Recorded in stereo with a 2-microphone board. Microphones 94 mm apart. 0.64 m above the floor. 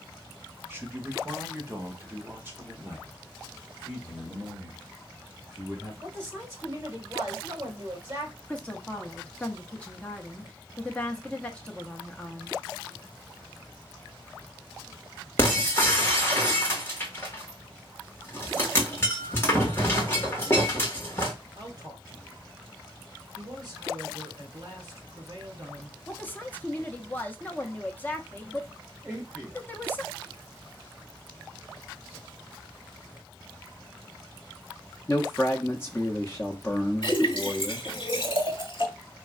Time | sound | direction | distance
0.7 | a man speaking | 25° right (ahead or behind) | 0.8 m
6.0 | a woman speaking | 30° right (ahead or behind) | 1.9 m
8.5 | a woman speaking | 15° left (ahead or behind) | 0.6 m
15.4 | breaking glass | 25° left (ahead or behind) | 1.2 m
21.6 | a man speaking | 45° right (ahead or behind) | 1.9 m
26.1 | a woman speaking | 20° left (ahead or behind) | 0.5 m
29.0 | a man speaking | 10° right (ahead or behind) | 2.5 m
35.1 | a man speaking | 25° left (ahead or behind) | 0.5 m
37.0 | a splash | 60° left (ahead or behind) | 1.7 m